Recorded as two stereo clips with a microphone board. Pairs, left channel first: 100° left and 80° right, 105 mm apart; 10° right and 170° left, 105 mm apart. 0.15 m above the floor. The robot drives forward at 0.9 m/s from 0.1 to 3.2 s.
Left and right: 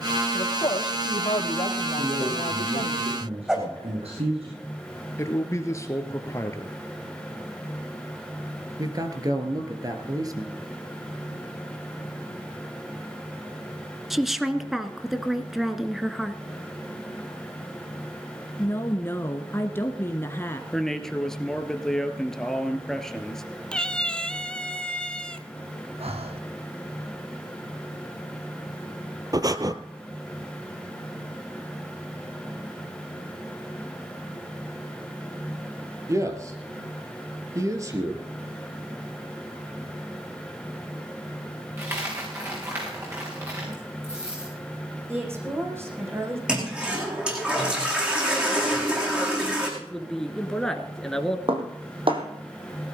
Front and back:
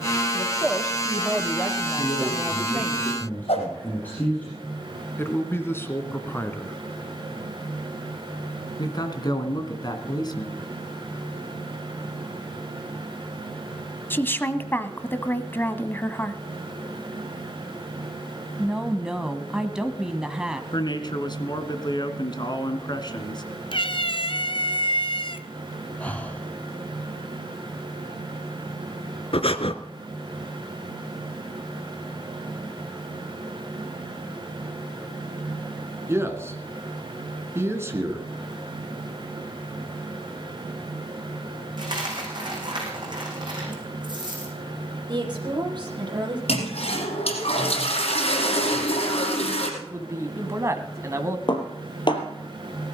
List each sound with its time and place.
0.3 s a woman speaking: 60° left, 3.5 m; by 3.0 s 100° left, 3 m
2.0 s a man speaking: 70° right, 5 m; by 4.5 s 85° right, 4.5 m
3.5 s a whoosh: 5° left, 5.5 m
5.2 s a man speaking: 50° left, 2.0 m
8.8 s a man speaking: 45° right, 2.5 m
14.1 s a woman speaking: 5° left, 1.0 m
18.6 s a woman speaking: 95° left, 1.2 m
20.7 s a man speaking: 15° left, 1.7 m
23.7 s a cat meowing: 20° left, 0.9 m
26.0 s breathing: 90° right, 2 m
29.3 s breathing: 30° right, 1.0 m
36.1 s a man speaking: 130° right, 2.5 m
41.8 s a dropped coin: 145° right, 5.5 m
45.1 s a woman speaking: 145° right, 5.5 m
46.5 s a toilet flushing: straight ahead, 5 m
49.8 s a man speaking: straight behind, 1.3 m
51.5 s dishes clattering: 50° right, 3 m